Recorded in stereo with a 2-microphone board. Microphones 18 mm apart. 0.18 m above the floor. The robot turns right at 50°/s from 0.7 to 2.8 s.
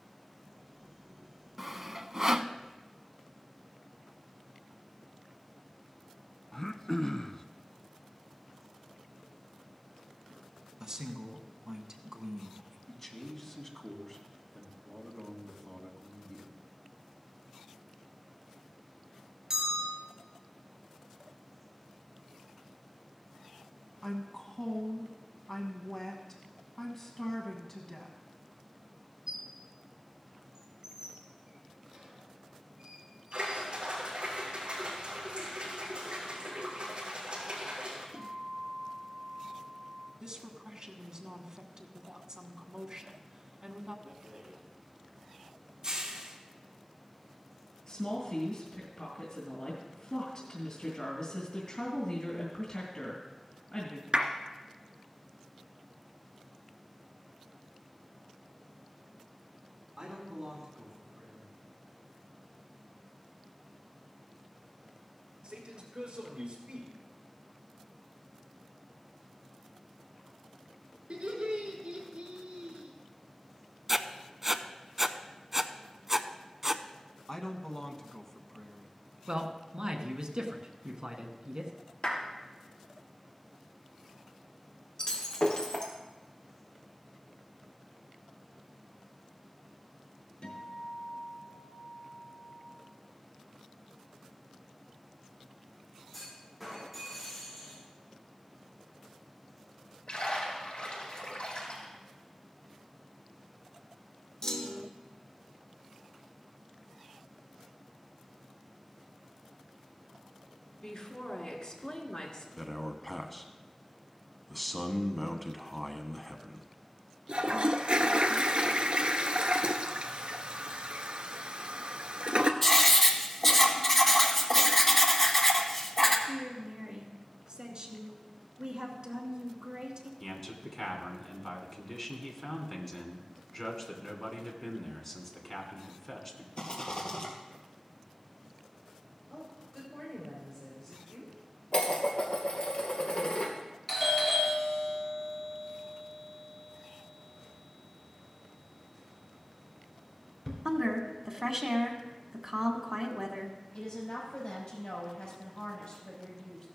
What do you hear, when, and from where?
1.6 s sawing: 10° right (ahead or behind), 0.5 m; by 2.5 s 35° right (ahead or behind), 0.5 m
6.5 s throat clearing: 25° left (ahead or behind), 0.6 m
10.8 s a man speaking: 30° right (ahead or behind), 1.2 m
12.9 s a man speaking: 20° left (ahead or behind), 1.6 m
19.5 s a bell: 30° right (ahead or behind), 4 m
24.0 s a woman speaking: 20° left (ahead or behind), 1.3 m
29.3 s a squeak: 30° right (ahead or behind), 6.5 m
33.3 s a splash: 60° right (ahead or behind), 6 m
38.1 s a guitar: 60° right (ahead or behind), 1.5 m
40.2 s a woman speaking: 35° right (ahead or behind), 1.3 m
44.0 s a rattle: 40° right (ahead or behind), 2 m
47.9 s a woman speaking: 50° left (ahead or behind), 3 m
54.1 s a clap: 55° right (ahead or behind), 2.5 m
60.0 s a man speaking: 40° right (ahead or behind), 2 m
65.4 s a man speaking: 60° right (ahead or behind), 4 m
71.1 s laughter: 75° right (ahead or behind), 5 m
73.9 s writing: 15° right (ahead or behind), 0.5 m
77.3 s a man speaking: 30° left (ahead or behind), 1.4 m
79.3 s a man speaking: 45° right (ahead or behind), 1.4 m
82.0 s a clap: 55° left (ahead or behind), 3.5 m
85.0 s breaking glass: 40° left (ahead or behind), 3 m
90.4 s a guitar: 55° left (ahead or behind), 4.5 m
96.1 s a clunk: centre (ahead or behind), 6 m
100.1 s a splash: 80° left, 5.5 m
104.4 s a clunk: 35° left (ahead or behind), 1.2 m
110.8 s a woman speaking: 50° left (ahead or behind), 2.5 m
112.6 s a man speaking: 5° left (ahead or behind), 1.1 m
117.3 s a toilet flushing: 70° right (ahead or behind), 0.9 m
122.6 s writing: 20° left (ahead or behind), 1.7 m
126.3 s a woman speaking: 45° right (ahead or behind), 2.5 m
130.2 s a man speaking: 15° left (ahead or behind), 2 m
136.6 s a rattle: 60° left (ahead or behind), 3 m
139.3 s a woman speaking: 15° left (ahead or behind), 4 m
141.7 s dishes clattering: 65° left (ahead or behind), 2.5 m
143.9 s a doorbell: 10° left (ahead or behind), 3.5 m
150.7 s a woman speaking: 25° right (ahead or behind), 1.5 m
153.7 s a woman speaking: 60° left (ahead or behind), 7 m